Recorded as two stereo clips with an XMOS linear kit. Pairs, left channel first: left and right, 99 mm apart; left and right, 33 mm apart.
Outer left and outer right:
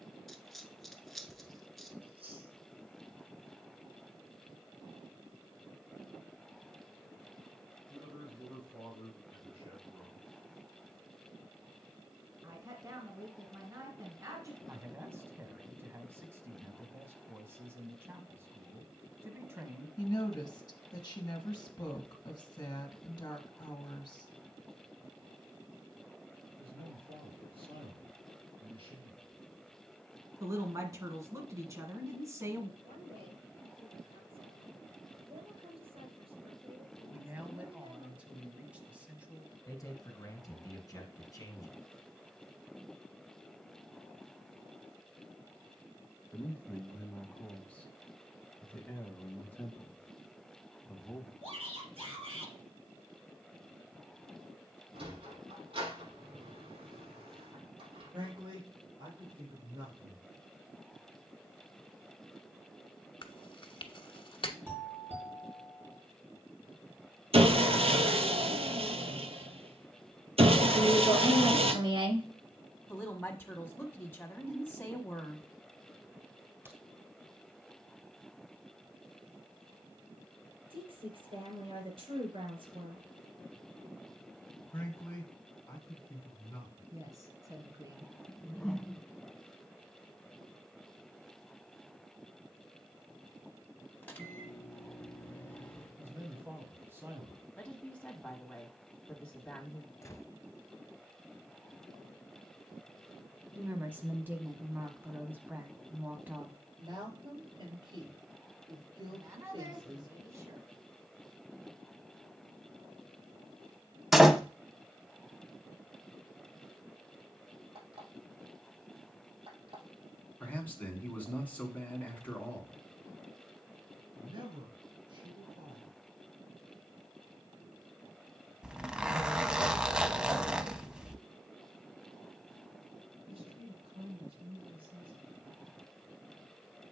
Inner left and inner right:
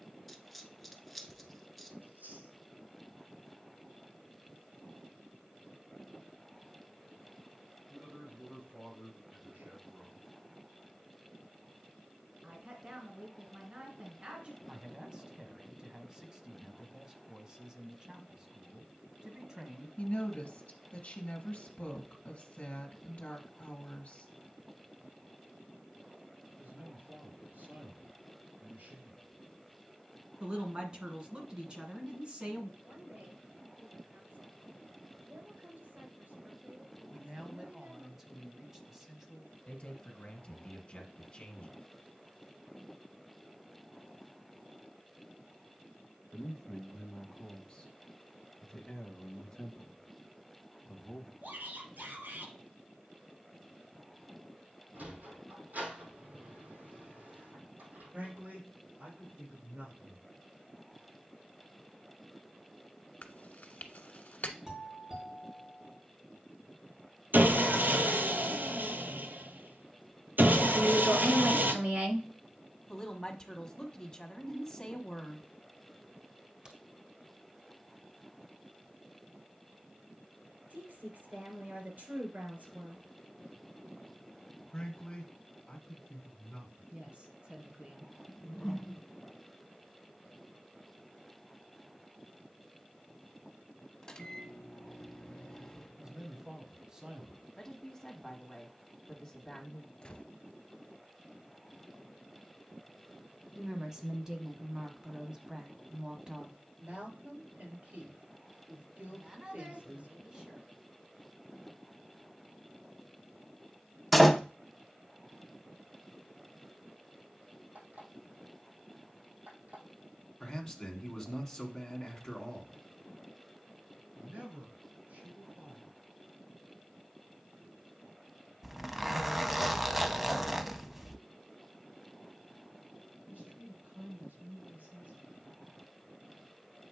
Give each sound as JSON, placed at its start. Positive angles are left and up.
{"t": 0.3, "sound": "a dropped coin", "side_deg": 0, "distance_m": 0.7}
{"t": 2.0, "sound": "chewing", "side_deg": -75, "distance_m": 2.5}
{"t": 7.9, "sound": "a man speaking", "side_deg": -70, "distance_m": 3.5}
{"t": 12.4, "sound": "a woman speaking", "side_deg": -35, "distance_m": 1.7}
{"t": 14.7, "sound": "a man speaking", "side_deg": -25, "distance_m": 1.1}
{"t": 20.0, "sound": "a woman speaking", "side_deg": 45, "distance_m": 1.5}
{"t": 26.6, "sound": "a man speaking", "side_deg": -65, "distance_m": 4.5}
{"t": 30.4, "sound": "a woman speaking", "side_deg": -35, "distance_m": 2.0}
{"t": 32.8, "sound": "a woman speaking", "side_deg": -70, "distance_m": 3.5}
{"t": 37.1, "sound": "a man speaking", "side_deg": -15, "distance_m": 1.2}
{"t": 39.7, "sound": "a man speaking", "side_deg": 40, "distance_m": 1.8}
{"t": 46.3, "sound": "a man speaking", "side_deg": 15, "distance_m": 1.0}
{"t": 51.4, "sound": "a shout", "side_deg": -75, "distance_m": 4.0}
{"t": 54.9, "sound": "a sliding door", "side_deg": -70, "distance_m": 5.5}
{"t": 58.1, "sound": "a man speaking", "side_deg": -55, "distance_m": 4.5}
{"t": 63.2, "sound": "chewing", "side_deg": 60, "distance_m": 1.0}
{"t": 64.7, "sound": "a doorbell", "side_deg": -25, "distance_m": 3.0}
{"t": 67.3, "sound": "sawing", "side_deg": -85, "distance_m": 0.8}
{"t": 70.7, "sound": "a woman speaking", "side_deg": -60, "distance_m": 2.5}
{"t": 72.9, "sound": "a woman speaking", "side_deg": 25, "distance_m": 1.3}
{"t": 76.7, "sound": "a crack", "side_deg": -25, "distance_m": 1.2}
{"t": 80.7, "sound": "a woman speaking", "side_deg": -65, "distance_m": 3.5}
{"t": 84.7, "sound": "a man speaking", "side_deg": 25, "distance_m": 1.8}
{"t": 86.9, "sound": "a woman speaking", "side_deg": -40, "distance_m": 2.0}
{"t": 88.3, "sound": "a whoosh", "side_deg": 5, "distance_m": 0.5}
{"t": 94.0, "sound": "a microwave", "side_deg": 20, "distance_m": 1.2}
{"t": 96.0, "sound": "a man speaking", "side_deg": -25, "distance_m": 1.1}
{"t": 97.5, "sound": "a woman speaking", "side_deg": 15, "distance_m": 1.0}
{"t": 100.0, "sound": "a gunshot", "side_deg": 35, "distance_m": 0.6}
{"t": 103.5, "sound": "a woman speaking", "side_deg": -20, "distance_m": 1.2}
{"t": 106.8, "sound": "a woman speaking", "side_deg": -55, "distance_m": 4.0}
{"t": 109.1, "sound": "a woman speaking", "side_deg": -30, "distance_m": 2.0}
{"t": 114.1, "sound": "a door slam", "side_deg": -5, "distance_m": 0.7}
{"t": 117.8, "sound": "an alarm clock", "side_deg": -70, "distance_m": 4.0}
{"t": 120.4, "sound": "a man speaking", "side_deg": 15, "distance_m": 2.0}
{"t": 124.2, "sound": "a man speaking", "side_deg": -60, "distance_m": 2.5}
{"t": 128.6, "sound": "a zipper", "side_deg": -10, "distance_m": 0.6}
{"t": 133.3, "sound": "a woman speaking", "side_deg": -70, "distance_m": 4.0}